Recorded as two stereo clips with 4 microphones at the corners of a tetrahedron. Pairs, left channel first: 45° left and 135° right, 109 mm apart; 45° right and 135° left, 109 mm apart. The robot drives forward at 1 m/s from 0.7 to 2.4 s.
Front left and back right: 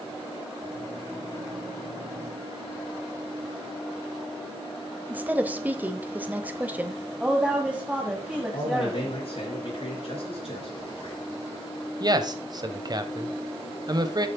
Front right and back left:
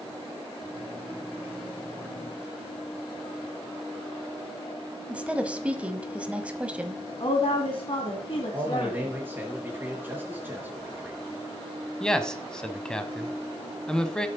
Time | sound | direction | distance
5.1 | a woman speaking | 175° right | 1.0 m
7.2 | a woman speaking | 60° right | 1.6 m
8.5 | a man speaking | 65° left | 4.5 m
12.0 | a man speaking | 125° right | 1.2 m